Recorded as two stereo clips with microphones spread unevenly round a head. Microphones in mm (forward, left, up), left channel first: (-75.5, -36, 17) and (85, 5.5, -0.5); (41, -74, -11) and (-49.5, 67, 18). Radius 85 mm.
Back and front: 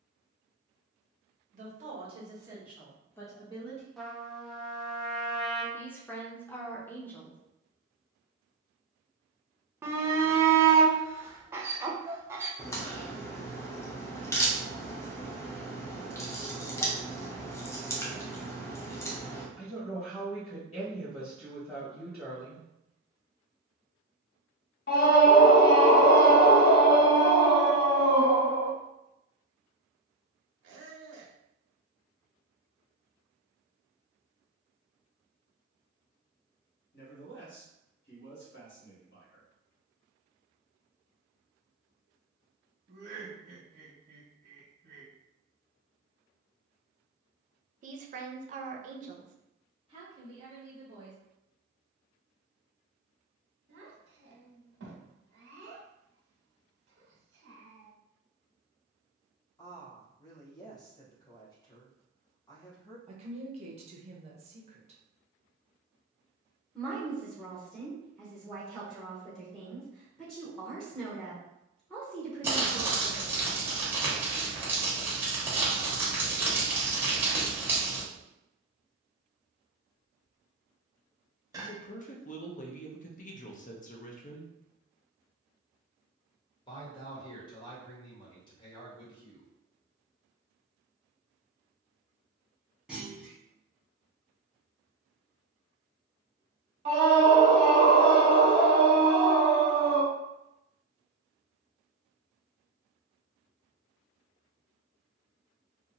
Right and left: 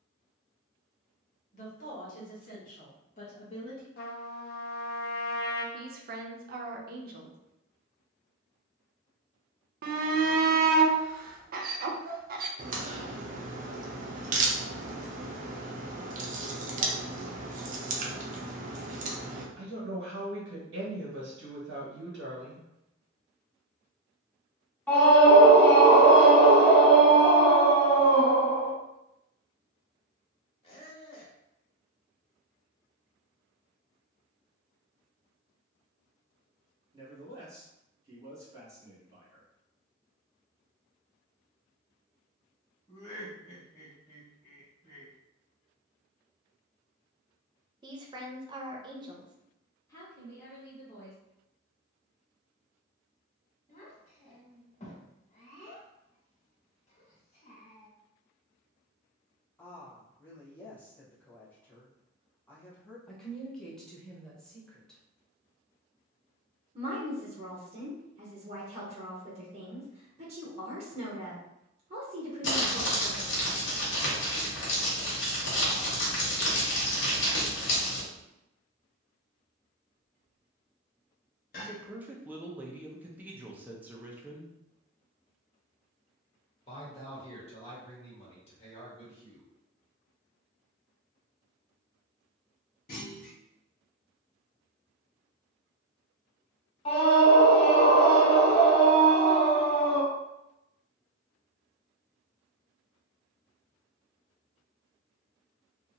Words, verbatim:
The thought is essential, but ability. These friends are our angels. I don't know how we could any of us do without you, darling. Nevertheless, he was fascinated by her. These friends are our angels. How can we ever leave the boys? Ah, really, yes, said the coadjutor. I have heard. I communicate to him that secret. My Missus Ralston, as his wife helped her off with her things, but you are snowed up. I'll see to putting the dishes away. The perfect little lady of a cathedral, said Sir Richmond. Bide thou here till I bring thee money to pay our good Hugh.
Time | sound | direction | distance
1.5 | a woman speaking | 20° right | 1.3 m
4.0 | a trumpet | 75° right | 0.7 m
5.7 | a woman speaking | 115° left | 0.6 m
9.8 | a shout | 85° left | 0.5 m
12.6 | a crack | 125° left | 0.5 m
19.6 | a woman speaking | 125° left | 1.1 m
24.9 | a scream | 135° right | 0.8 m
30.6 | a squeak | 5° left | 0.8 m
36.9 | a man speaking | 165° right | 1.5 m
42.9 | laughter | 5° left | 1.1 m
47.8 | a woman speaking | 55° left | 0.5 m
49.9 | a woman speaking | 15° right | 0.9 m
53.7 | a child speaking | 5° right | 1.1 m
59.6 | a woman speaking | 110° right | 0.9 m
63.1 | a woman speaking | 15° left | 0.7 m
66.8 | a woman speaking | 100° left | 0.7 m
72.4 | crumpling | 65° right | 1.0 m
78.1 | knocking | 50° right | 0.8 m
81.5 | a man speaking | 150° right | 0.5 m
86.7 | a man speaking | 100° right | 1.4 m
92.9 | a clunk | 70° right | 1.0 m
96.8 | a scream | 20° right | 1.2 m